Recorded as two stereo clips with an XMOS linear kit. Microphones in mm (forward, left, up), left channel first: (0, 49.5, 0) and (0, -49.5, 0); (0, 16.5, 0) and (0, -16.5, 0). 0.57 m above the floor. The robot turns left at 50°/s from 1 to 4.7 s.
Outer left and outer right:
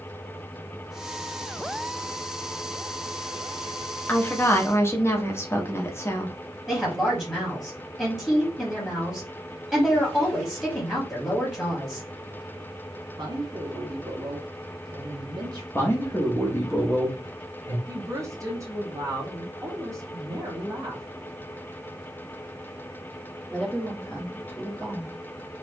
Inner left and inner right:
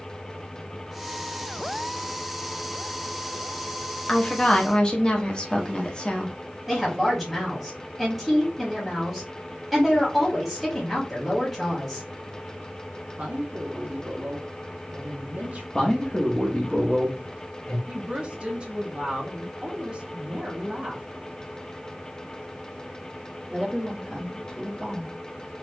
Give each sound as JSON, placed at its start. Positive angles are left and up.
{"t": 4.1, "sound": "a woman speaking", "side_deg": 15, "distance_m": 0.6}
{"t": 6.7, "sound": "a woman speaking", "side_deg": 5, "distance_m": 1.3}
{"t": 13.2, "sound": "a man speaking", "side_deg": -40, "distance_m": 1.5}
{"t": 15.8, "sound": "a man speaking", "side_deg": 25, "distance_m": 0.7}
{"t": 17.9, "sound": "a woman speaking", "side_deg": -30, "distance_m": 1.0}
{"t": 23.5, "sound": "a woman speaking", "side_deg": 10, "distance_m": 1.1}